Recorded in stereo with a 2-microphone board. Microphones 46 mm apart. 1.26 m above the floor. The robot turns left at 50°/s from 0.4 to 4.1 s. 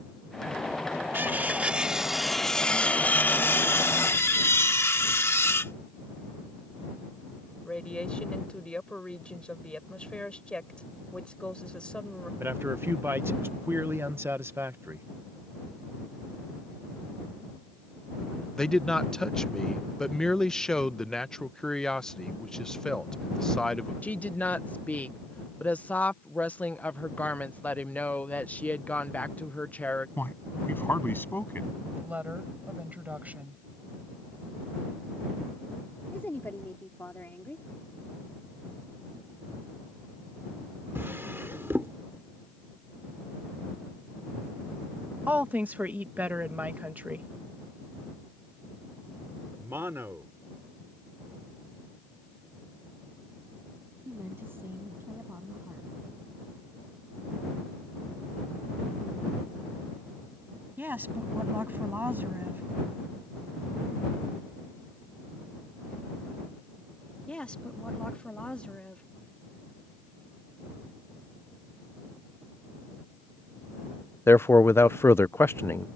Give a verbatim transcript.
Radiation into the upper regions of the atmosphere is checked, which causes a sudden... But after a few bites, it was queerly unsatisfactory. They did not touch me, but merely showed the natural curiosity which is felt at the sight of a... She did not speak, but a soft rustling of her garments let him know that she had gone back to her chair. Why, we've hardly spoken. Letter of introduction. Has anybody made me father angry? All things for eat better in my country. Mono. He learned to sing and play upon the harp. Yes, but what luck for Lazarev? Yes, but what luck for Lazarev? Therefore, without further questioning,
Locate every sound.
1.1 s cutlery clinking: 125° right; by 5.7 s 85° left
7.6 s a woman speaking: 25° left (ahead or behind)
12.4 s a man speaking: 65° right (ahead or behind)
18.6 s a man speaking: 15° left (ahead or behind)
24.0 s a woman speaking: 35° left (ahead or behind)
30.2 s a man speaking: 50° left (ahead or behind)
32.0 s a woman speaking: 35° right (ahead or behind)
36.1 s a woman speaking: 55° left (ahead or behind)
41.0 s a drawer: 60° right (ahead or behind)
45.3 s a woman speaking: 40° right (ahead or behind)
49.6 s a man speaking: 70° right (ahead or behind)
54.0 s a woman speaking: 55° right (ahead or behind)
60.8 s a woman speaking: 50° right (ahead or behind)
67.3 s a woman speaking: 25° left (ahead or behind)
74.3 s a man speaking: 65° left (ahead or behind)